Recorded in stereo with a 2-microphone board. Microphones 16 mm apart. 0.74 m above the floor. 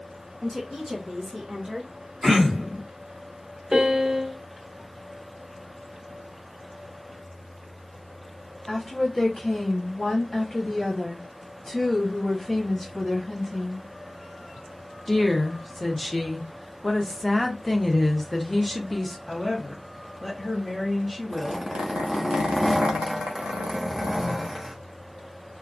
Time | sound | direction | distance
0.4 | a woman speaking | 35° right (ahead or behind) | 0.8 m
2.2 | throat clearing | 40° right (ahead or behind) | 1.8 m
3.7 | a piano | 35° right (ahead or behind) | 0.7 m
8.7 | a woman speaking | 35° left (ahead or behind) | 1.1 m
15.1 | a woman speaking | 20° left (ahead or behind) | 0.6 m
19.3 | a woman speaking | centre (ahead or behind) | 1.0 m
21.3 | a zipper | 45° right (ahead or behind) | 0.7 m